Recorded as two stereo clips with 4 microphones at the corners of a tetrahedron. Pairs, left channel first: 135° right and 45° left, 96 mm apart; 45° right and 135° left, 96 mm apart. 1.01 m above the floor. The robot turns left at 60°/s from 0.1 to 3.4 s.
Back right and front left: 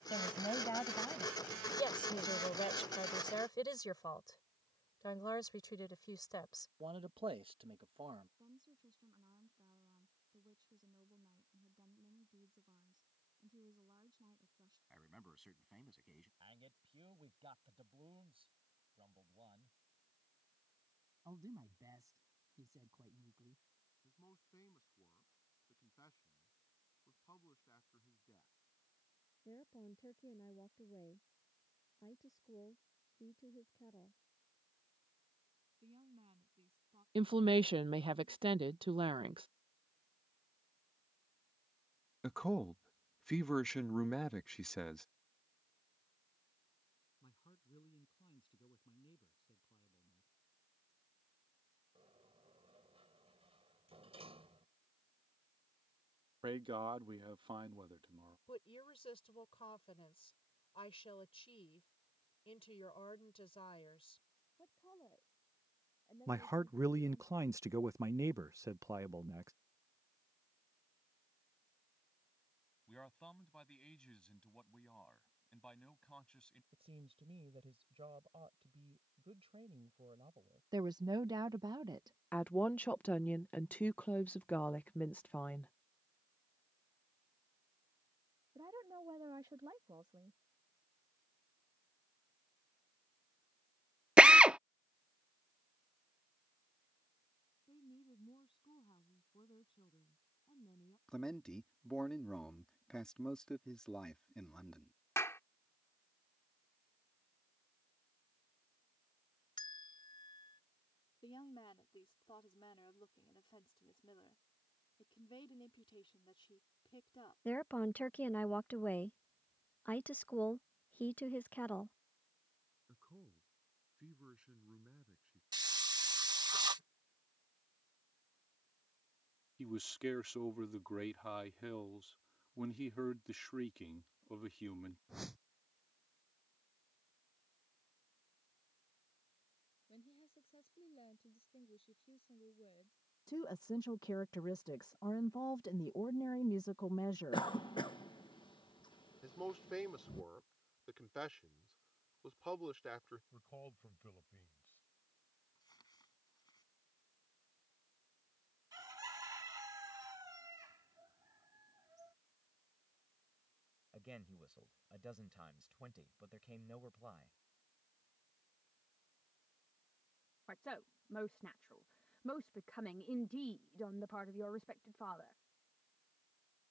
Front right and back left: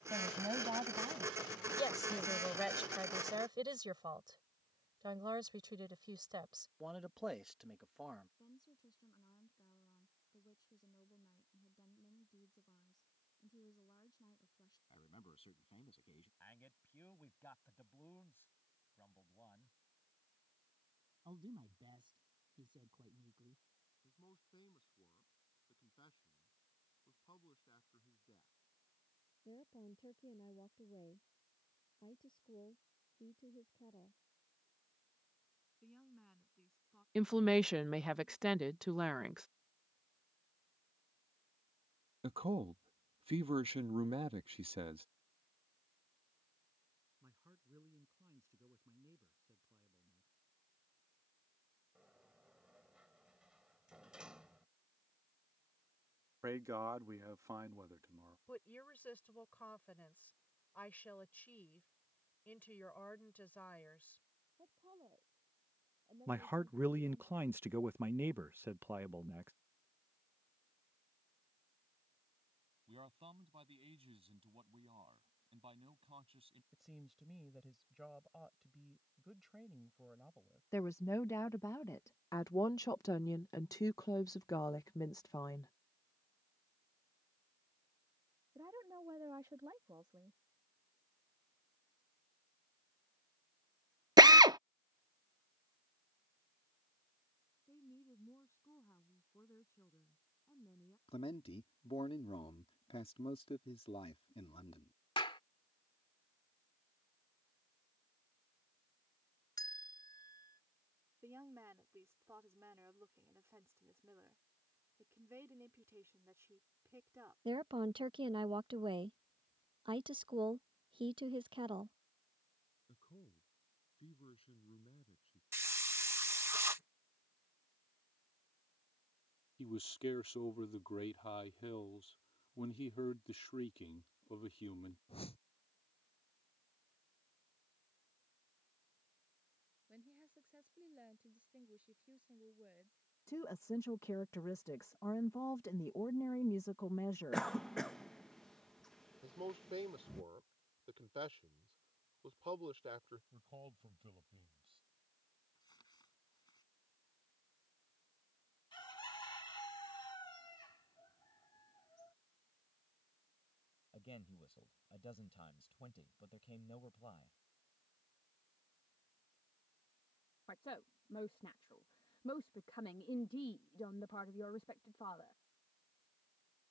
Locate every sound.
0.1 s a woman speaking: 155° right; by 1.5 s 125° left
1.8 s a woman speaking: 85° right; by 6.7 s straight behind
6.8 s a man speaking: 50° left
8.4 s a woman speaking: straight ahead
14.9 s a man speaking: 40° right
16.4 s a man speaking: 25° left
21.2 s a man speaking: 100° left
24.0 s a man speaking: 80° right
29.4 s a woman speaking: 80° right
35.8 s a woman speaking: 40° left
37.1 s a woman speaking: 55° left
42.2 s a man speaking: 140° left
47.2 s a man speaking: 165° right
52.0 s a sliding door: 55° left
56.4 s a man speaking: 80° left
58.5 s a woman speaking: 115° right
64.6 s a woman speaking: 170° left
66.3 s a man speaking: 85° left
72.9 s a man speaking: 145° left
76.7 s a woman speaking: 45° left
80.7 s a woman speaking: 10° left
82.3 s a woman speaking: 65° right
88.5 s a woman speaking: 90° left
94.2 s a drill: 120° left
97.7 s a woman speaking: 105° right
101.1 s a man speaking: 50° right
105.2 s a clap: 70° right
109.6 s a bell: 95° right
111.2 s a woman speaking: 160° right
117.5 s a woman speaking: 155° left
122.9 s a man speaking: 35° right
125.5 s a hiss: 80° left
129.6 s a man speaking: 40° right
135.1 s a whoosh: 40° right
139.9 s a woman speaking: 150° right
143.3 s a woman speaking: 95° right
147.3 s a cough: 130° right
149.2 s a man speaking: 130° left
153.3 s a man speaking: 155° left
155.6 s crumpling: 90° right
158.7 s a bird: 5° right
163.9 s a man speaking: 35° right
170.5 s a woman speaking: 55° right